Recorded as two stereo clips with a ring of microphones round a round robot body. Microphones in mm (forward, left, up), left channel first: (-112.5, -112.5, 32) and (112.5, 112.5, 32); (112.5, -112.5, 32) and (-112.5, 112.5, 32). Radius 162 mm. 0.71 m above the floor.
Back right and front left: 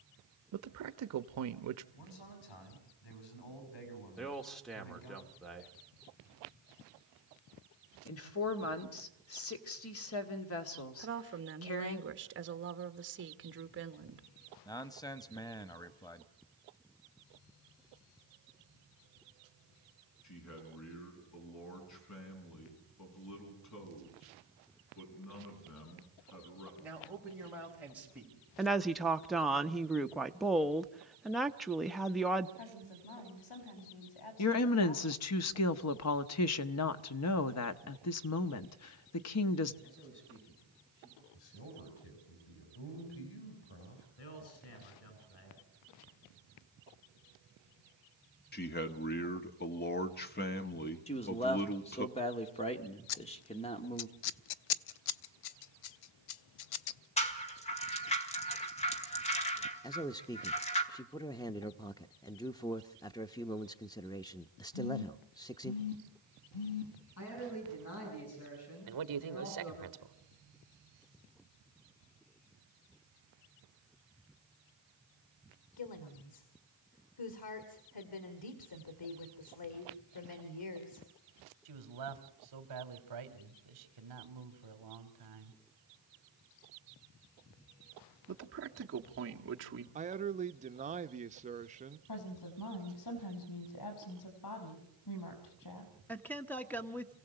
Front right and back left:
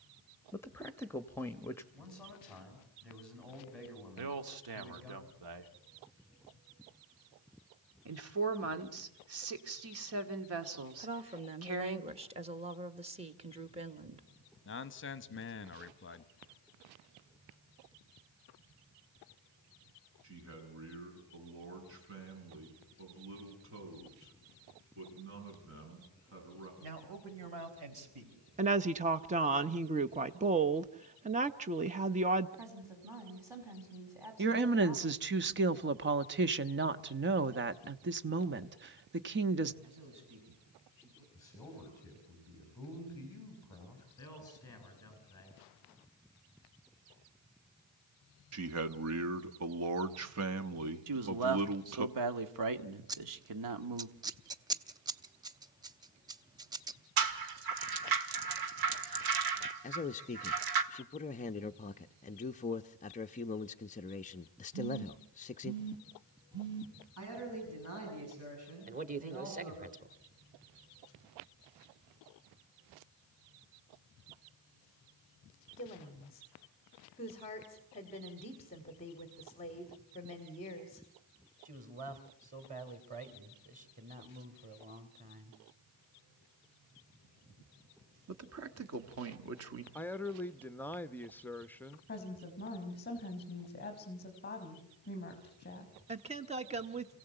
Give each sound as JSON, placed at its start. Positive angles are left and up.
{"t": 0.5, "sound": "a man speaking", "azimuth_deg": 35, "distance_m": 0.7}
{"t": 1.9, "sound": "a man speaking", "azimuth_deg": -135, "distance_m": 6.0}
{"t": 4.2, "sound": "a man speaking", "azimuth_deg": 135, "distance_m": 1.8}
{"t": 8.1, "sound": "a woman speaking", "azimuth_deg": 180, "distance_m": 1.8}
{"t": 11.0, "sound": "a woman speaking", "azimuth_deg": 75, "distance_m": 1.2}
{"t": 14.7, "sound": "a man speaking", "azimuth_deg": -65, "distance_m": 1.0}
{"t": 20.2, "sound": "a man speaking", "azimuth_deg": -175, "distance_m": 6.5}
{"t": 26.8, "sound": "a man speaking", "azimuth_deg": 130, "distance_m": 4.5}
{"t": 28.6, "sound": "a woman speaking", "azimuth_deg": 135, "distance_m": 0.7}
{"t": 32.6, "sound": "a woman speaking", "azimuth_deg": -145, "distance_m": 5.0}
{"t": 34.4, "sound": "a woman speaking", "azimuth_deg": -170, "distance_m": 0.9}
{"t": 39.8, "sound": "a man speaking", "azimuth_deg": 170, "distance_m": 7.0}
{"t": 41.3, "sound": "a man speaking", "azimuth_deg": -125, "distance_m": 6.0}
{"t": 44.2, "sound": "a man speaking", "azimuth_deg": -125, "distance_m": 7.5}
{"t": 48.5, "sound": "a man speaking", "azimuth_deg": 170, "distance_m": 1.3}
{"t": 51.1, "sound": "a man speaking", "azimuth_deg": 155, "distance_m": 1.5}
{"t": 53.1, "sound": "scissors", "azimuth_deg": -145, "distance_m": 0.6}
{"t": 57.2, "sound": "a rattle", "azimuth_deg": 155, "distance_m": 1.7}
{"t": 59.8, "sound": "a man speaking", "azimuth_deg": -70, "distance_m": 0.6}
{"t": 64.7, "sound": "a phone buzzing", "azimuth_deg": -150, "distance_m": 3.0}
{"t": 67.2, "sound": "a man speaking", "azimuth_deg": 180, "distance_m": 7.5}
{"t": 68.9, "sound": "a man speaking", "azimuth_deg": 70, "distance_m": 1.5}
{"t": 75.8, "sound": "a woman speaking", "azimuth_deg": -115, "distance_m": 2.0}
{"t": 81.7, "sound": "a man speaking", "azimuth_deg": 70, "distance_m": 2.5}
{"t": 88.3, "sound": "a man speaking", "azimuth_deg": 95, "distance_m": 1.5}
{"t": 90.0, "sound": "a man speaking", "azimuth_deg": 30, "distance_m": 0.6}
{"t": 92.1, "sound": "a woman speaking", "azimuth_deg": -105, "distance_m": 6.0}
{"t": 96.1, "sound": "a man speaking", "azimuth_deg": 150, "distance_m": 1.0}